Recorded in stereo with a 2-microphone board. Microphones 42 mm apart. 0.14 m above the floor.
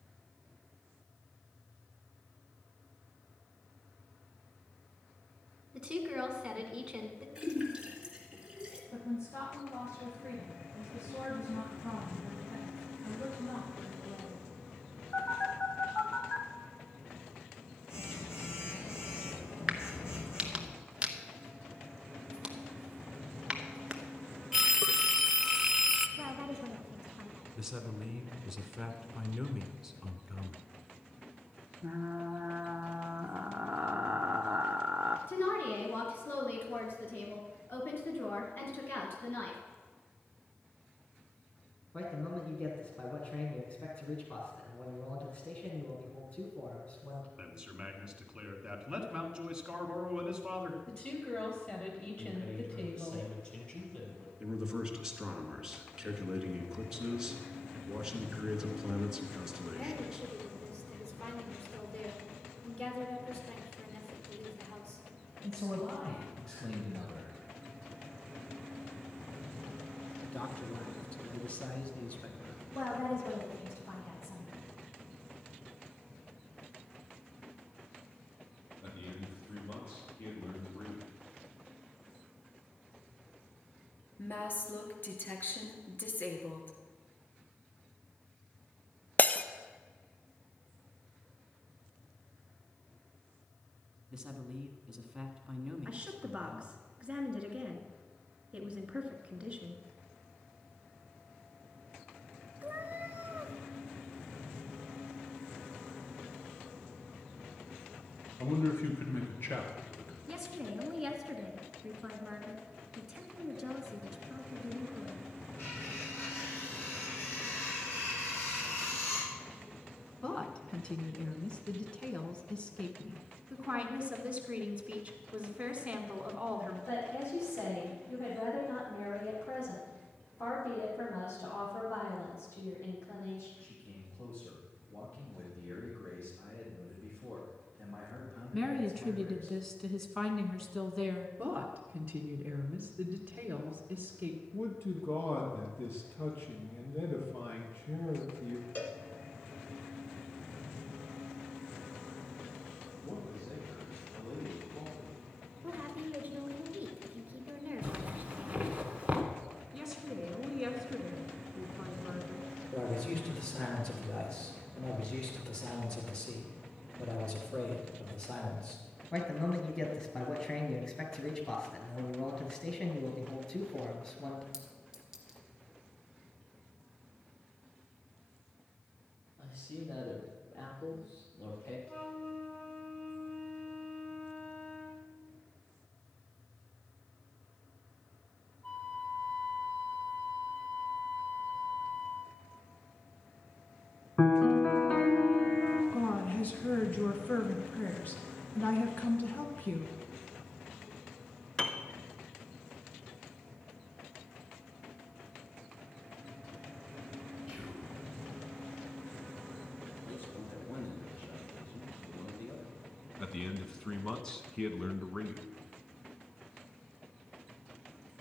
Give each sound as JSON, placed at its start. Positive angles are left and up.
{"t": 5.7, "sound": "a woman speaking", "side_deg": -20, "distance_m": 1.5}
{"t": 7.3, "sound": "a splash", "side_deg": -20, "distance_m": 2.0}
{"t": 8.9, "sound": "a woman speaking", "side_deg": 80, "distance_m": 5.5}
{"t": 15.1, "sound": "a phone buzzing", "side_deg": 70, "distance_m": 2.5}
{"t": 19.7, "sound": "a crack", "side_deg": -25, "distance_m": 1.0}
{"t": 24.5, "sound": "a phone ringing", "side_deg": -5, "distance_m": 0.8}
{"t": 26.2, "sound": "a woman speaking", "side_deg": -20, "distance_m": 1.1}
{"t": 27.6, "sound": "a man speaking", "side_deg": -10, "distance_m": 1.3}
{"t": 31.8, "sound": "frying", "side_deg": -45, "distance_m": 0.7}
{"t": 35.3, "sound": "a woman speaking", "side_deg": 50, "distance_m": 2.5}
{"t": 41.9, "sound": "a man speaking", "side_deg": 30, "distance_m": 5.5}
{"t": 47.4, "sound": "a man speaking", "side_deg": -20, "distance_m": 1.5}
{"t": 50.9, "sound": "a woman speaking", "side_deg": 30, "distance_m": 3.5}
{"t": 52.2, "sound": "a man speaking", "side_deg": 20, "distance_m": 4.0}
{"t": 54.4, "sound": "a man speaking", "side_deg": -15, "distance_m": 1.7}
{"t": 59.7, "sound": "a woman speaking", "side_deg": 35, "distance_m": 2.5}
{"t": 65.4, "sound": "a man speaking", "side_deg": 15, "distance_m": 3.0}
{"t": 70.2, "sound": "a man speaking", "side_deg": 30, "distance_m": 1.4}
{"t": 72.8, "sound": "a woman speaking", "side_deg": 60, "distance_m": 4.5}
{"t": 78.8, "sound": "a man speaking", "side_deg": 55, "distance_m": 4.5}
{"t": 84.2, "sound": "a woman speaking", "side_deg": 45, "distance_m": 2.5}
{"t": 89.2, "sound": "breaking glass", "side_deg": 40, "distance_m": 0.5}
{"t": 94.1, "sound": "a man speaking", "side_deg": -20, "distance_m": 1.3}
{"t": 95.8, "sound": "a woman speaking", "side_deg": -25, "distance_m": 1.8}
{"t": 102.6, "sound": "a cat meowing", "side_deg": -40, "distance_m": 1.0}
{"t": 108.4, "sound": "a man speaking", "side_deg": 55, "distance_m": 2.5}
{"t": 110.3, "sound": "a woman speaking", "side_deg": -15, "distance_m": 1.9}
{"t": 115.6, "sound": "cutlery clinking", "side_deg": 50, "distance_m": 3.0}
{"t": 120.2, "sound": "a woman speaking", "side_deg": 20, "distance_m": 1.1}
{"t": 123.5, "sound": "a woman speaking", "side_deg": -30, "distance_m": 1.5}
{"t": 126.9, "sound": "a woman speaking", "side_deg": 70, "distance_m": 6.0}
{"t": 133.6, "sound": "a man speaking", "side_deg": 50, "distance_m": 6.0}
{"t": 138.5, "sound": "a woman speaking", "side_deg": 10, "distance_m": 1.5}
{"t": 141.4, "sound": "a woman speaking", "side_deg": -35, "distance_m": 1.6}
{"t": 144.5, "sound": "a man speaking", "side_deg": 60, "distance_m": 2.5}
{"t": 148.8, "sound": "a cowbell", "side_deg": 35, "distance_m": 1.6}
{"t": 153.0, "sound": "a man speaking", "side_deg": 65, "distance_m": 4.0}
{"t": 155.6, "sound": "a woman speaking", "side_deg": -30, "distance_m": 1.3}
{"t": 157.8, "sound": "a zipper", "side_deg": -30, "distance_m": 1.7}
{"t": 159.7, "sound": "a woman speaking", "side_deg": -10, "distance_m": 1.7}
{"t": 162.7, "sound": "a man speaking", "side_deg": 25, "distance_m": 3.0}
{"t": 169.1, "sound": "a man speaking", "side_deg": 20, "distance_m": 2.5}
{"t": 174.5, "sound": "a clink", "side_deg": -15, "distance_m": 1.6}
{"t": 179.4, "sound": "a man speaking", "side_deg": 65, "distance_m": 3.5}
{"t": 181.9, "sound": "a flute", "side_deg": 20, "distance_m": 1.1}
{"t": 188.6, "sound": "a flute", "side_deg": 30, "distance_m": 3.0}
{"t": 194.2, "sound": "a piano", "side_deg": 25, "distance_m": 1.2}
{"t": 195.9, "sound": "a woman speaking", "side_deg": 35, "distance_m": 1.4}
{"t": 201.6, "sound": "a piano", "side_deg": 15, "distance_m": 0.9}
{"t": 207.5, "sound": "whispering", "side_deg": -10, "distance_m": 1.9}
{"t": 210.1, "sound": "a man speaking", "side_deg": 50, "distance_m": 2.5}
{"t": 213.2, "sound": "a man speaking", "side_deg": 10, "distance_m": 1.0}